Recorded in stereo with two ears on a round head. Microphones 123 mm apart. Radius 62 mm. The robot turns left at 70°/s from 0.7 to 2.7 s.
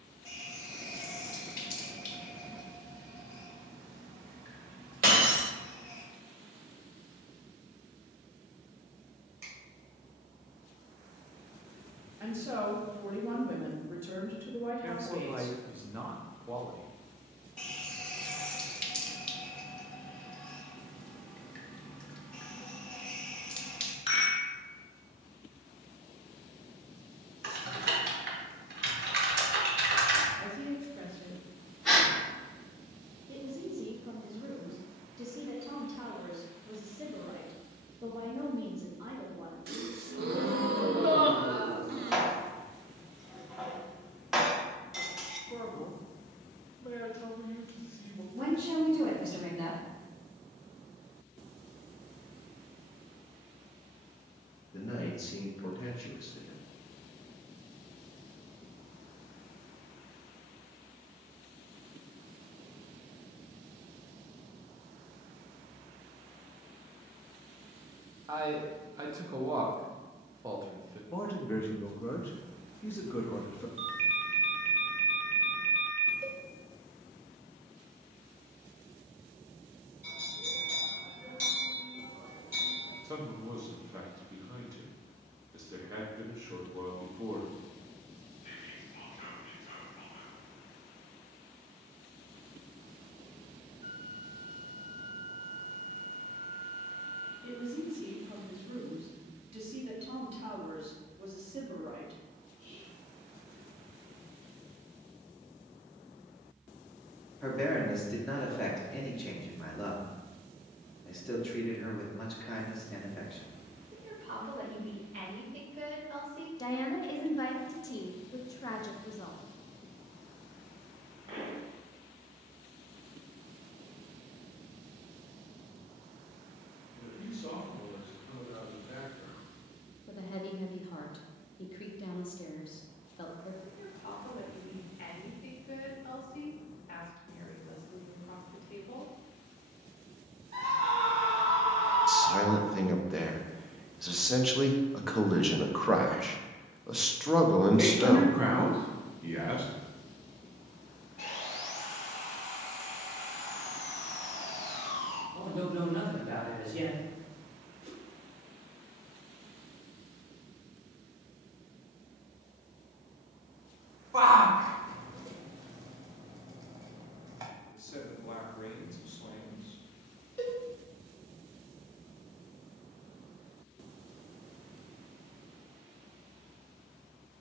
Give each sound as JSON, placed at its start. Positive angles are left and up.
{"t": 0.2, "sound": "a running tap", "side_deg": 25, "distance_m": 1.0}
{"t": 5.0, "sound": "breaking glass", "side_deg": -75, "distance_m": 1.6}
{"t": 9.4, "sound": "a finger snap", "side_deg": -20, "distance_m": 1.8}
{"t": 12.2, "sound": "a woman speaking", "side_deg": -15, "distance_m": 0.9}
{"t": 14.8, "sound": "a man speaking", "side_deg": -15, "distance_m": 0.7}
{"t": 17.6, "sound": "a running tap", "side_deg": 10, "distance_m": 0.6}
{"t": 24.1, "sound": "a rattle", "side_deg": 45, "distance_m": 1.2}
{"t": 27.4, "sound": "typing on a keyboard", "side_deg": -80, "distance_m": 0.9}
{"t": 30.4, "sound": "a woman speaking", "side_deg": -40, "distance_m": 1.1}
{"t": 31.9, "sound": "a gasp", "side_deg": 5, "distance_m": 1.1}
{"t": 33.3, "sound": "a woman speaking", "side_deg": -25, "distance_m": 0.8}
{"t": 39.7, "sound": "a gasp", "side_deg": -75, "distance_m": 0.5}
{"t": 42.1, "sound": "dishes clattering", "side_deg": -5, "distance_m": 0.7}
{"t": 45.5, "sound": "a man speaking", "side_deg": 15, "distance_m": 0.7}
{"t": 48.3, "sound": "a woman speaking", "side_deg": -35, "distance_m": 1.7}
{"t": 54.7, "sound": "a man speaking", "side_deg": 25, "distance_m": 0.7}
{"t": 68.3, "sound": "a man speaking", "side_deg": -25, "distance_m": 0.6}
{"t": 71.1, "sound": "a man speaking", "side_deg": 15, "distance_m": 0.6}
{"t": 73.8, "sound": "a ringtone", "side_deg": -55, "distance_m": 0.6}
{"t": 76.2, "sound": "a cowbell", "side_deg": -50, "distance_m": 0.7}
{"t": 80.0, "sound": "a bell", "side_deg": -15, "distance_m": 1.6}
{"t": 83.0, "sound": "a man speaking", "side_deg": -25, "distance_m": 0.7}
{"t": 88.4, "sound": "whispering", "side_deg": 50, "distance_m": 1.5}
{"t": 93.8, "sound": "a flute", "side_deg": -20, "distance_m": 1.7}
{"t": 97.4, "sound": "a woman speaking", "side_deg": -45, "distance_m": 1.3}
{"t": 102.6, "sound": "whispering", "side_deg": 5, "distance_m": 1.4}
{"t": 107.4, "sound": "a man speaking", "side_deg": 5, "distance_m": 0.9}
{"t": 113.9, "sound": "a woman speaking", "side_deg": -50, "distance_m": 1.8}
{"t": 116.6, "sound": "a woman speaking", "side_deg": 25, "distance_m": 0.5}
{"t": 121.3, "sound": "a pop", "side_deg": -35, "distance_m": 1.3}
{"t": 126.9, "sound": "a man speaking", "side_deg": 45, "distance_m": 1.3}
{"t": 130.1, "sound": "a woman speaking", "side_deg": 35, "distance_m": 0.7}
{"t": 133.6, "sound": "a woman speaking", "side_deg": 60, "distance_m": 1.2}
{"t": 140.5, "sound": "a scream", "side_deg": -50, "distance_m": 1.5}
{"t": 142.1, "sound": "a man speaking", "side_deg": 0, "distance_m": 0.6}
{"t": 147.8, "sound": "a man speaking", "side_deg": -15, "distance_m": 0.7}
{"t": 151.2, "sound": "sawing", "side_deg": 50, "distance_m": 0.7}
{"t": 155.3, "sound": "a man speaking", "side_deg": -60, "distance_m": 1.4}
{"t": 157.8, "sound": "a whoosh", "side_deg": -50, "distance_m": 0.8}
{"t": 164.1, "sound": "a shout", "side_deg": -25, "distance_m": 0.5}
{"t": 167.7, "sound": "a man speaking", "side_deg": 60, "distance_m": 0.9}
{"t": 170.4, "sound": "a cowbell", "side_deg": 15, "distance_m": 0.8}